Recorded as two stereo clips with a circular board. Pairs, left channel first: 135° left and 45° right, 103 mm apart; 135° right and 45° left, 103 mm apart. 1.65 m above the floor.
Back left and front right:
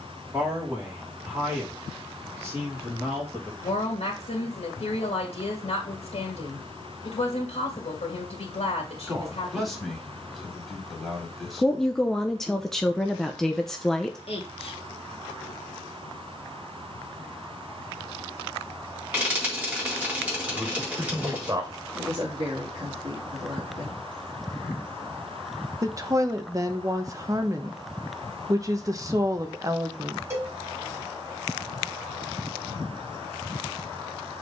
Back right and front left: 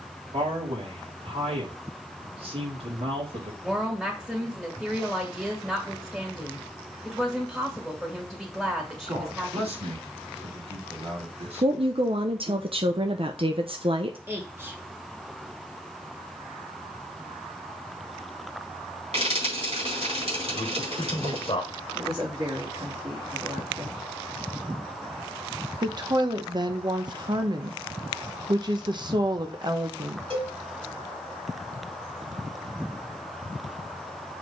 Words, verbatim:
Far away, high up, seemed the mouth of the... Moral maxims and ethereal ideas notwithstanding, it was impossible for him to be glad that she God was happy. Bless me. Won't you go on and tell the children about David's flight? H. It was a very complete heroic day. The toilet then wants harmony, which is the soul of elegance.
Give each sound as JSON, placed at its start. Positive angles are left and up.
{"t": 0.3, "sound": "a man speaking", "azimuth_deg": 20, "distance_m": 4.5}
{"t": 3.6, "sound": "a woman speaking", "azimuth_deg": 125, "distance_m": 3.0}
{"t": 9.1, "sound": "a man speaking", "azimuth_deg": 45, "distance_m": 4.0}
{"t": 11.6, "sound": "a woman speaking", "azimuth_deg": 50, "distance_m": 0.8}
{"t": 14.3, "sound": "a woman speaking", "azimuth_deg": 110, "distance_m": 2.0}
{"t": 19.1, "sound": "frying", "azimuth_deg": 30, "distance_m": 4.0}
{"t": 20.5, "sound": "a man speaking", "azimuth_deg": -105, "distance_m": 1.4}
{"t": 21.9, "sound": "a woman speaking", "azimuth_deg": 0, "distance_m": 3.5}
{"t": 25.8, "sound": "a woman speaking", "azimuth_deg": 5, "distance_m": 1.1}
{"t": 30.3, "sound": "a cowbell", "azimuth_deg": 20, "distance_m": 5.0}